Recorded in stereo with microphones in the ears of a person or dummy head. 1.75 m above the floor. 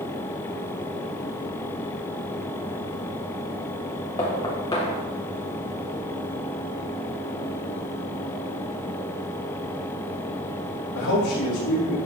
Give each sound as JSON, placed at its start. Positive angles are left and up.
{"t": 4.2, "sound": "knocking", "side_deg": 20, "distance_m": 1.6}
{"t": 10.9, "sound": "a man speaking", "side_deg": 60, "distance_m": 3.5}